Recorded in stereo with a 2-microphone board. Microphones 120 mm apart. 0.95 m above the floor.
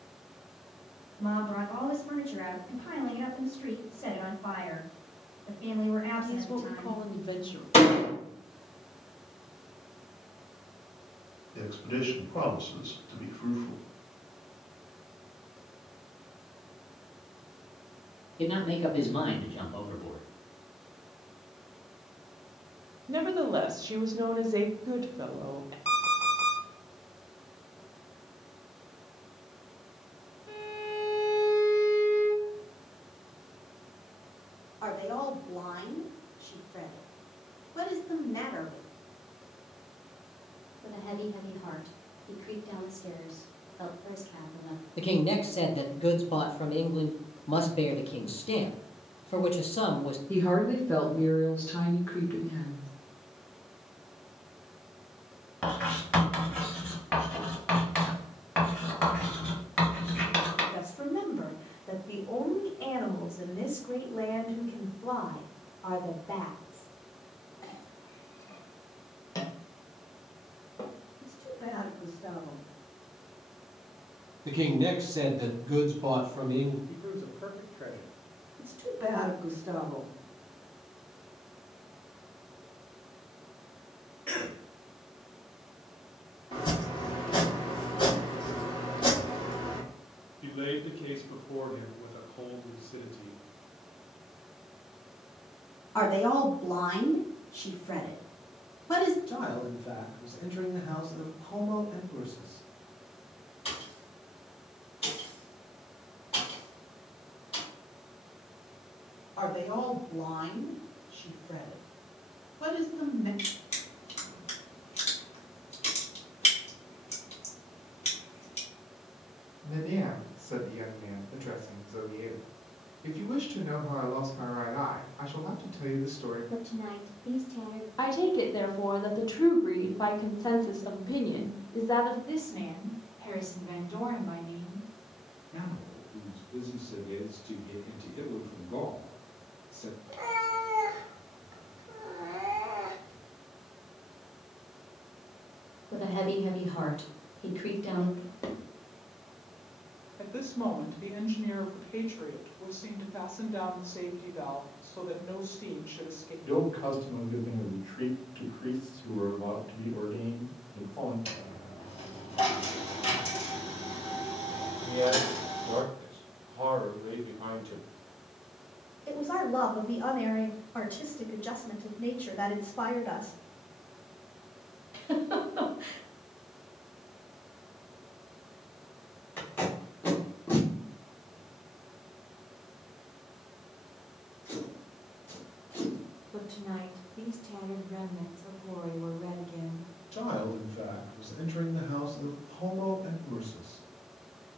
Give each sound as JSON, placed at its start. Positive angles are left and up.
{"t": 1.2, "sound": "a woman speaking", "side_deg": 55, "distance_m": 1.7}
{"t": 6.2, "sound": "a woman speaking", "side_deg": 45, "distance_m": 0.6}
{"t": 7.7, "sound": "a door slam", "side_deg": 60, "distance_m": 1.3}
{"t": 11.5, "sound": "a man speaking", "side_deg": 35, "distance_m": 1.3}
{"t": 18.4, "sound": "a man speaking", "side_deg": 55, "distance_m": 1.0}
{"t": 23.1, "sound": "a woman speaking", "side_deg": -30, "distance_m": 0.5}
{"t": 25.9, "sound": "an alarm clock", "side_deg": 75, "distance_m": 1.7}
{"t": 30.5, "sound": "a violin", "side_deg": 35, "distance_m": 1.0}
{"t": 34.8, "sound": "a woman speaking", "side_deg": 25, "distance_m": 0.7}
{"t": 40.8, "sound": "a woman speaking", "side_deg": 30, "distance_m": 1.2}
{"t": 45.0, "sound": "a man speaking", "side_deg": 55, "distance_m": 0.5}
{"t": 50.3, "sound": "a woman speaking", "side_deg": 15, "distance_m": 0.7}
{"t": 55.6, "sound": "writing", "side_deg": 10, "distance_m": 1.4}
{"t": 60.7, "sound": "a woman speaking", "side_deg": 20, "distance_m": 0.8}
{"t": 67.6, "sound": "a clink", "side_deg": 30, "distance_m": 0.6}
{"t": 71.2, "sound": "a woman speaking", "side_deg": 30, "distance_m": 0.6}
{"t": 74.5, "sound": "a man speaking", "side_deg": -30, "distance_m": 0.7}
{"t": 76.9, "sound": "a man speaking", "side_deg": 25, "distance_m": 0.8}
{"t": 78.6, "sound": "a woman speaking", "side_deg": -15, "distance_m": 0.8}
{"t": 84.3, "sound": "a cough", "side_deg": 10, "distance_m": 1.0}
{"t": 86.5, "sound": "chopping", "side_deg": 45, "distance_m": 0.9}
{"t": 90.4, "sound": "a man speaking", "side_deg": 50, "distance_m": 0.7}
{"t": 96.0, "sound": "a woman speaking", "side_deg": 25, "distance_m": 1.0}
{"t": 99.3, "sound": "a man speaking", "side_deg": 40, "distance_m": 1.0}
{"t": 103.7, "sound": "a pop", "side_deg": 55, "distance_m": 1.7}
{"t": 109.4, "sound": "a woman speaking", "side_deg": 65, "distance_m": 1.5}
{"t": 113.4, "sound": "crushing", "side_deg": 70, "distance_m": 1.1}
{"t": 119.6, "sound": "a man speaking", "side_deg": 60, "distance_m": 1.8}
{"t": 126.5, "sound": "a woman speaking", "side_deg": 65, "distance_m": 1.1}
{"t": 128.0, "sound": "a woman speaking", "side_deg": 35, "distance_m": 0.7}
{"t": 132.3, "sound": "a woman speaking", "side_deg": 30, "distance_m": 1.1}
{"t": 135.5, "sound": "a man speaking", "side_deg": 55, "distance_m": 1.1}
{"t": 140.1, "sound": "a cat meowing", "side_deg": -30, "distance_m": 0.6}
{"t": 145.9, "sound": "a woman speaking", "side_deg": 65, "distance_m": 1.2}
{"t": 148.2, "sound": "a drawer", "side_deg": 25, "distance_m": 0.6}
{"t": 150.2, "sound": "a woman speaking", "side_deg": 20, "distance_m": 0.9}
{"t": 156.4, "sound": "a man speaking", "side_deg": 35, "distance_m": 1.4}
{"t": 161.2, "sound": "a dropped coin", "side_deg": 55, "distance_m": 1.7}
{"t": 164.8, "sound": "a man speaking", "side_deg": -35, "distance_m": 0.9}
{"t": 169.1, "sound": "a woman speaking", "side_deg": 15, "distance_m": 0.8}
{"t": 174.9, "sound": "a giggle", "side_deg": -15, "distance_m": 0.8}
{"t": 179.4, "sound": "tape being pulled", "side_deg": 15, "distance_m": 0.8}
{"t": 186.3, "sound": "a woman speaking", "side_deg": 5, "distance_m": 0.5}
{"t": 190.1, "sound": "a man speaking", "side_deg": 75, "distance_m": 1.3}